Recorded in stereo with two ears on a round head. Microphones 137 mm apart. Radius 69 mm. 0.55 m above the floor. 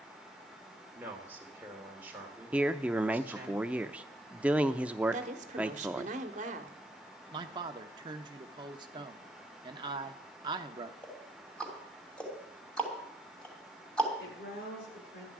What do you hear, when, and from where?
0.9 s a man speaking: 10° right (ahead or behind), 2 m
2.5 s a man speaking: 10° right (ahead or behind), 0.6 m
5.1 s a woman speaking: 50° right (ahead or behind), 1.3 m
7.3 s a man speaking: 30° right (ahead or behind), 0.8 m
11.0 s ticking: 5° left (ahead or behind), 3 m
14.2 s a woman speaking: 65° left (ahead or behind), 7 m